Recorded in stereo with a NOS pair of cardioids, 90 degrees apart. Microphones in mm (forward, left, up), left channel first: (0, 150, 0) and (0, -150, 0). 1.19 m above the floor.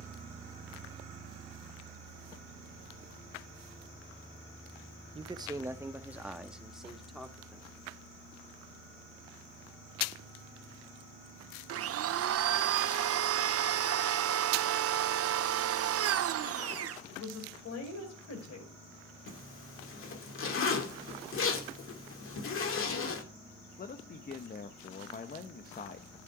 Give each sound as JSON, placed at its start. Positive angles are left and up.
{"t": 5.2, "sound": "a man speaking", "azimuth_deg": -20, "distance_m": 0.7}
{"t": 11.7, "sound": "a blender", "azimuth_deg": -60, "distance_m": 0.8}
{"t": 17.1, "sound": "a woman speaking", "azimuth_deg": 65, "distance_m": 5.5}
{"t": 19.3, "sound": "a zipper", "azimuth_deg": 50, "distance_m": 2.5}
{"t": 23.8, "sound": "a man speaking", "azimuth_deg": 30, "distance_m": 1.0}